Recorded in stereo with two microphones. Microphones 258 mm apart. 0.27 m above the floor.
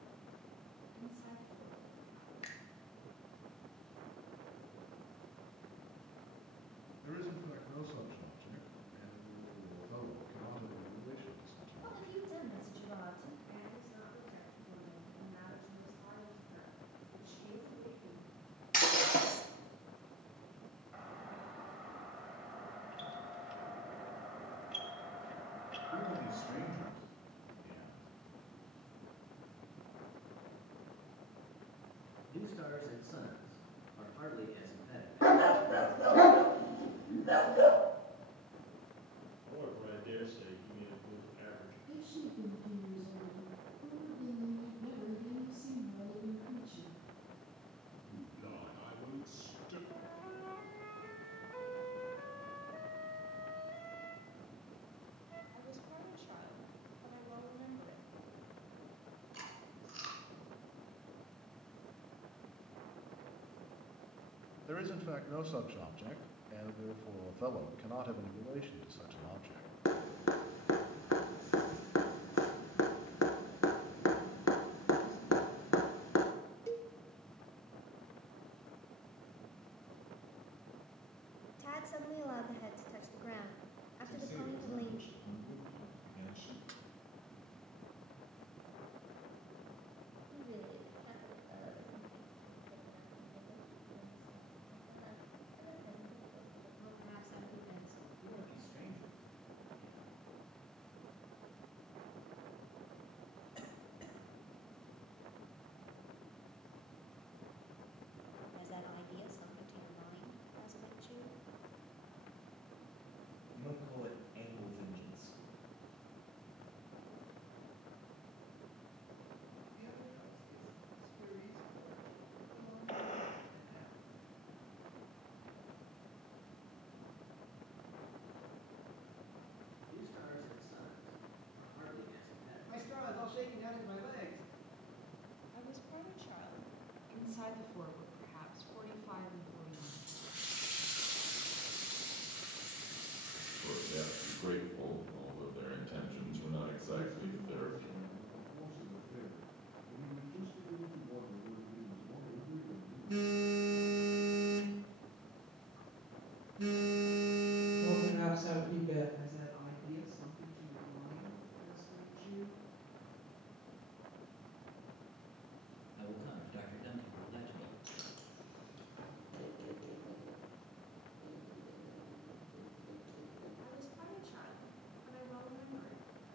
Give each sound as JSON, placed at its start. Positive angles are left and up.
{"t": 0.9, "sound": "a woman speaking", "side_deg": -40, "distance_m": 3.5}
{"t": 2.4, "sound": "a finger snap", "side_deg": 25, "distance_m": 1.0}
{"t": 7.0, "sound": "a man speaking", "side_deg": -45, "distance_m": 2.0}
{"t": 11.8, "sound": "a woman speaking", "side_deg": 15, "distance_m": 1.4}
{"t": 13.4, "sound": "a woman speaking", "side_deg": -30, "distance_m": 6.0}
{"t": 18.7, "sound": "breaking glass", "side_deg": 30, "distance_m": 3.0}
{"t": 20.9, "sound": "a doorbell", "side_deg": -5, "distance_m": 1.3}
{"t": 25.9, "sound": "a man speaking", "side_deg": 35, "distance_m": 3.5}
{"t": 32.3, "sound": "a man speaking", "side_deg": 10, "distance_m": 3.5}
{"t": 35.2, "sound": "a dog barking", "side_deg": 50, "distance_m": 1.3}
{"t": 39.5, "sound": "a man speaking", "side_deg": -40, "distance_m": 5.5}
{"t": 41.9, "sound": "a woman speaking", "side_deg": -20, "distance_m": 2.5}
{"t": 48.1, "sound": "a man speaking", "side_deg": 60, "distance_m": 3.0}
{"t": 49.9, "sound": "a flute", "side_deg": 5, "distance_m": 0.9}
{"t": 55.5, "sound": "a woman speaking", "side_deg": -20, "distance_m": 1.3}
{"t": 59.3, "sound": "chewing", "side_deg": -50, "distance_m": 2.5}
{"t": 64.7, "sound": "a man speaking", "side_deg": -5, "distance_m": 0.9}
{"t": 69.8, "sound": "dripping", "side_deg": 80, "distance_m": 0.9}
{"t": 76.7, "sound": "a cowbell", "side_deg": 10, "distance_m": 0.7}
{"t": 81.6, "sound": "a woman speaking", "side_deg": 10, "distance_m": 1.0}
{"t": 84.0, "sound": "a man speaking", "side_deg": 30, "distance_m": 1.8}
{"t": 86.7, "sound": "a snare drum", "side_deg": -50, "distance_m": 0.7}
{"t": 90.3, "sound": "a woman speaking", "side_deg": -20, "distance_m": 1.3}
{"t": 96.8, "sound": "a woman speaking", "side_deg": 65, "distance_m": 2.5}
{"t": 98.2, "sound": "a man speaking", "side_deg": 0, "distance_m": 4.5}
{"t": 103.5, "sound": "a cough", "side_deg": 0, "distance_m": 1.5}
{"t": 108.5, "sound": "a woman speaking", "side_deg": 25, "distance_m": 1.1}
{"t": 113.5, "sound": "a man speaking", "side_deg": -10, "distance_m": 5.0}
{"t": 119.8, "sound": "a woman speaking", "side_deg": -40, "distance_m": 4.5}
{"t": 122.9, "sound": "a gunshot", "side_deg": 25, "distance_m": 0.8}
{"t": 129.9, "sound": "a man speaking", "side_deg": -40, "distance_m": 3.5}
{"t": 132.7, "sound": "a man speaking", "side_deg": 20, "distance_m": 2.5}
{"t": 135.5, "sound": "a woman speaking", "side_deg": 30, "distance_m": 1.1}
{"t": 137.1, "sound": "a woman speaking", "side_deg": 20, "distance_m": 1.7}
{"t": 139.7, "sound": "a running tap", "side_deg": -5, "distance_m": 3.5}
{"t": 143.3, "sound": "a man speaking", "side_deg": -20, "distance_m": 5.0}
{"t": 146.9, "sound": "a man speaking", "side_deg": -25, "distance_m": 4.0}
{"t": 153.1, "sound": "a phone buzzing", "side_deg": -70, "distance_m": 0.9}
{"t": 157.8, "sound": "a woman speaking", "side_deg": 20, "distance_m": 4.0}
{"t": 159.1, "sound": "a woman speaking", "side_deg": -30, "distance_m": 4.5}
{"t": 166.0, "sound": "a man speaking", "side_deg": 25, "distance_m": 3.0}
{"t": 167.8, "sound": "writing", "side_deg": -20, "distance_m": 3.0}
{"t": 173.6, "sound": "a woman speaking", "side_deg": 0, "distance_m": 3.0}